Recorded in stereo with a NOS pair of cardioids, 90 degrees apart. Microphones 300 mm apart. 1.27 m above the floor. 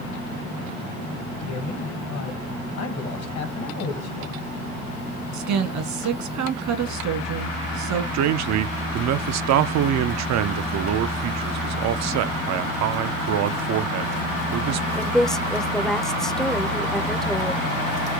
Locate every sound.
1.4 s a man speaking: 60° left, 1.2 m
5.3 s a woman speaking: 70° right, 1.5 m
8.1 s a man speaking: 65° right, 0.5 m
14.9 s a woman speaking: straight ahead, 0.5 m